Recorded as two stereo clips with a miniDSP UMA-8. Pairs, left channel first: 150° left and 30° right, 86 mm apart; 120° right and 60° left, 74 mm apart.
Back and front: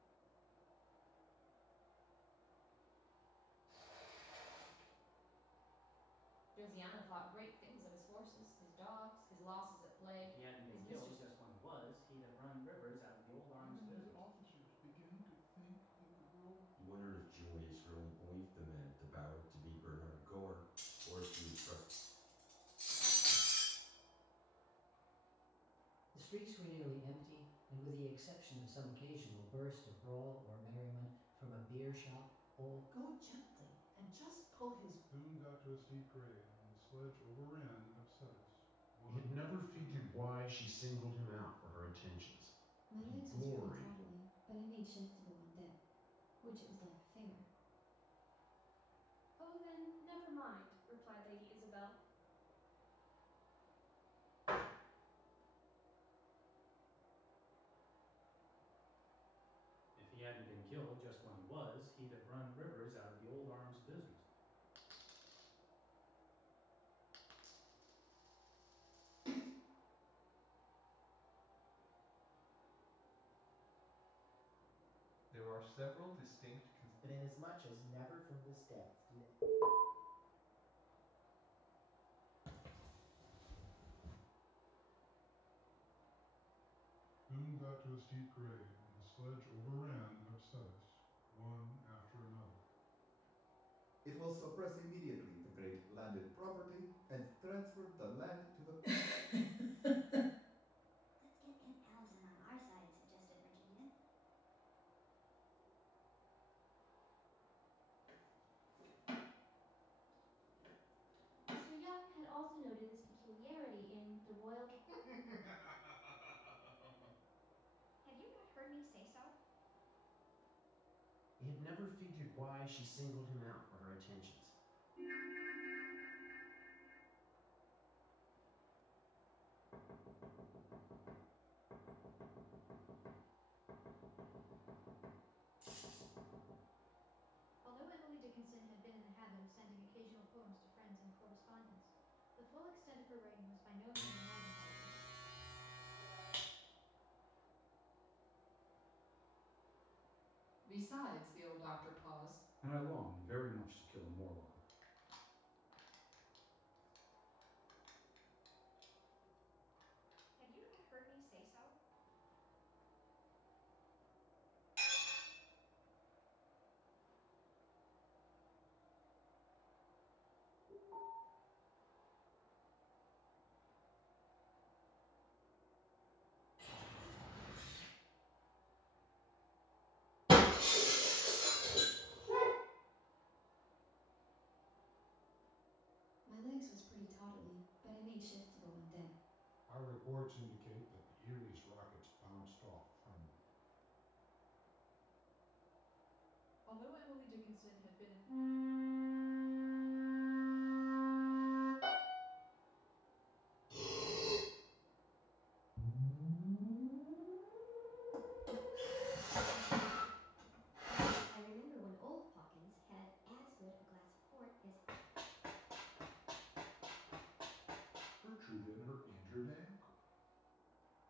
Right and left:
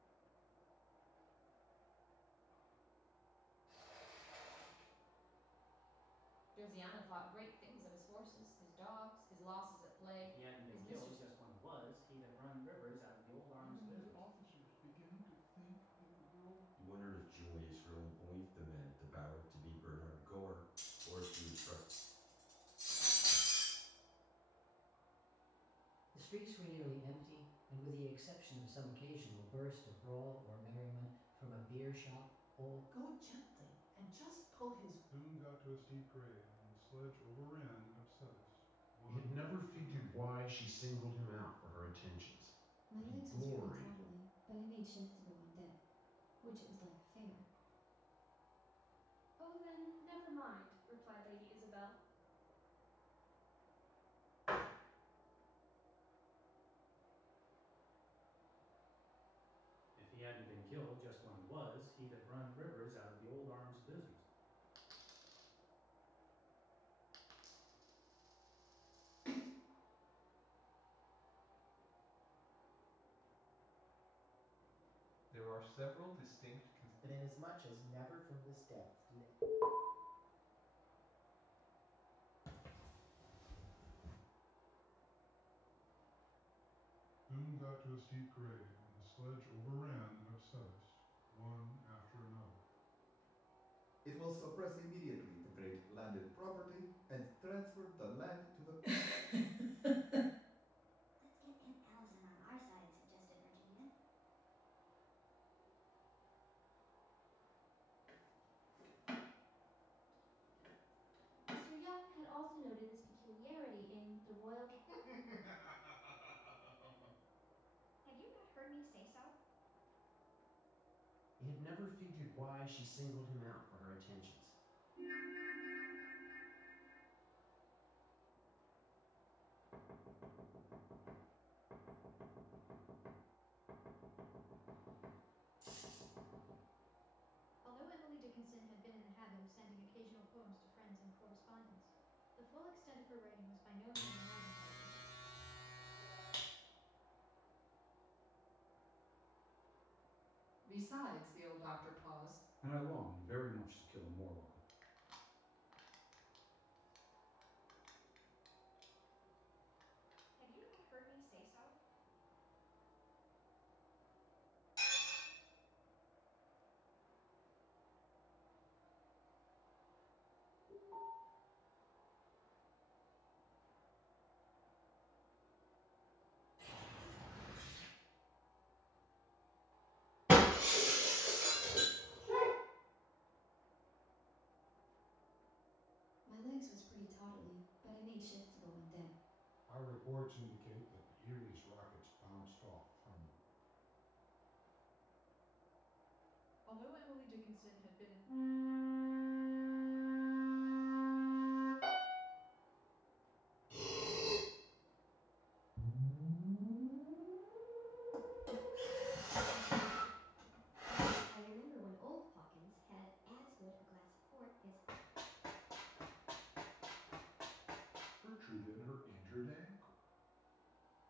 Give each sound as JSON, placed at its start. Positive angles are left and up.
{"t": 3.7, "sound": "a sliding door", "azimuth_deg": -20, "distance_m": 1.0}
{"t": 6.6, "sound": "a woman speaking", "azimuth_deg": 180, "distance_m": 1.0}
{"t": 10.2, "sound": "a man speaking", "azimuth_deg": 105, "distance_m": 1.4}
{"t": 13.6, "sound": "a man speaking", "azimuth_deg": -140, "distance_m": 1.3}
{"t": 16.8, "sound": "a man speaking", "azimuth_deg": -20, "distance_m": 1.8}
{"t": 20.8, "sound": "cutlery clinking", "azimuth_deg": -135, "distance_m": 1.0}
{"t": 26.1, "sound": "a man speaking", "azimuth_deg": 0, "distance_m": 1.6}
{"t": 32.9, "sound": "a woman speaking", "azimuth_deg": -15, "distance_m": 1.3}
{"t": 35.1, "sound": "a man speaking", "azimuth_deg": 170, "distance_m": 1.8}
{"t": 39.1, "sound": "a man speaking", "azimuth_deg": 20, "distance_m": 1.0}
{"t": 42.9, "sound": "a woman speaking", "azimuth_deg": 30, "distance_m": 1.4}
{"t": 49.4, "sound": "a woman speaking", "azimuth_deg": 105, "distance_m": 1.2}
{"t": 54.5, "sound": "a door slam", "azimuth_deg": -25, "distance_m": 1.3}
{"t": 60.0, "sound": "a man speaking", "azimuth_deg": 45, "distance_m": 1.3}
{"t": 64.8, "sound": "a dropped coin", "azimuth_deg": 35, "distance_m": 0.5}
{"t": 69.2, "sound": "a splash", "azimuth_deg": -50, "distance_m": 0.9}
{"t": 75.3, "sound": "a man speaking", "azimuth_deg": -100, "distance_m": 1.8}
{"t": 77.0, "sound": "a man speaking", "azimuth_deg": 25, "distance_m": 1.6}
{"t": 79.4, "sound": "an alarm", "azimuth_deg": 120, "distance_m": 0.7}
{"t": 82.5, "sound": "footsteps", "azimuth_deg": -85, "distance_m": 0.7}
{"t": 87.3, "sound": "a man speaking", "azimuth_deg": -175, "distance_m": 1.4}
{"t": 94.0, "sound": "a man speaking", "azimuth_deg": -55, "distance_m": 1.1}
{"t": 98.8, "sound": "a giggle", "azimuth_deg": 135, "distance_m": 1.2}
{"t": 101.2, "sound": "a woman speaking", "azimuth_deg": 85, "distance_m": 1.5}
{"t": 108.1, "sound": "a drawer", "azimuth_deg": -20, "distance_m": 0.9}
{"t": 111.5, "sound": "a woman speaking", "azimuth_deg": -100, "distance_m": 2.0}
{"t": 114.9, "sound": "laughter", "azimuth_deg": -160, "distance_m": 1.3}
{"t": 118.0, "sound": "a woman speaking", "azimuth_deg": -105, "distance_m": 0.8}
{"t": 121.4, "sound": "a man speaking", "azimuth_deg": 45, "distance_m": 1.1}
{"t": 125.0, "sound": "a ringtone", "azimuth_deg": 40, "distance_m": 0.6}
{"t": 129.7, "sound": "knocking", "azimuth_deg": 115, "distance_m": 0.6}
{"t": 135.6, "sound": "a dropped coin", "azimuth_deg": 45, "distance_m": 0.7}
{"t": 137.6, "sound": "a woman speaking", "azimuth_deg": -55, "distance_m": 0.8}
{"t": 143.9, "sound": "a buzzer", "azimuth_deg": -95, "distance_m": 0.6}
{"t": 150.6, "sound": "a woman speaking", "azimuth_deg": 70, "distance_m": 1.6}
{"t": 152.6, "sound": "a man speaking", "azimuth_deg": -145, "distance_m": 1.1}
{"t": 154.7, "sound": "crushing", "azimuth_deg": 140, "distance_m": 0.5}
{"t": 160.4, "sound": "a woman speaking", "azimuth_deg": -115, "distance_m": 1.0}
{"t": 164.8, "sound": "dishes clattering", "azimuth_deg": -95, "distance_m": 1.5}
{"t": 170.7, "sound": "an alarm", "azimuth_deg": -65, "distance_m": 1.6}
{"t": 176.6, "sound": "a whoosh", "azimuth_deg": 85, "distance_m": 1.7}
{"t": 180.3, "sound": "breaking glass", "azimuth_deg": -10, "distance_m": 1.5}
{"t": 186.3, "sound": "a woman speaking", "azimuth_deg": -90, "distance_m": 1.5}
{"t": 189.7, "sound": "a man speaking", "azimuth_deg": -135, "distance_m": 1.4}
{"t": 196.7, "sound": "a woman speaking", "azimuth_deg": 170, "distance_m": 1.1}
{"t": 198.3, "sound": "a flute", "azimuth_deg": -125, "distance_m": 1.5}
{"t": 201.8, "sound": "a piano", "azimuth_deg": 175, "distance_m": 1.4}
{"t": 203.7, "sound": "breathing", "azimuth_deg": 170, "distance_m": 1.4}
{"t": 205.8, "sound": "a whoosh", "azimuth_deg": 100, "distance_m": 0.6}
{"t": 208.1, "sound": "a drawer", "azimuth_deg": 5, "distance_m": 1.4}
{"t": 211.3, "sound": "a woman speaking", "azimuth_deg": 55, "distance_m": 1.0}
{"t": 214.9, "sound": "running footsteps", "azimuth_deg": -105, "distance_m": 1.2}
{"t": 218.2, "sound": "a man speaking", "azimuth_deg": 125, "distance_m": 1.2}